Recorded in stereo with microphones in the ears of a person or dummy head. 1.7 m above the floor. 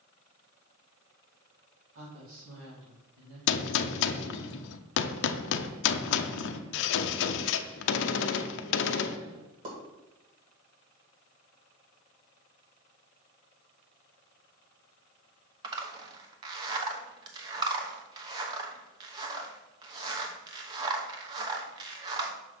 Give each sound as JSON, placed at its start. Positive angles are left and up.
{"t": 1.9, "sound": "a woman speaking", "side_deg": -85, "distance_m": 2.0}
{"t": 3.5, "sound": "a gunshot", "side_deg": 75, "distance_m": 0.5}
{"t": 9.6, "sound": "a pop", "side_deg": -45, "distance_m": 2.5}
{"t": 15.6, "sound": "a zipper", "side_deg": -30, "distance_m": 0.9}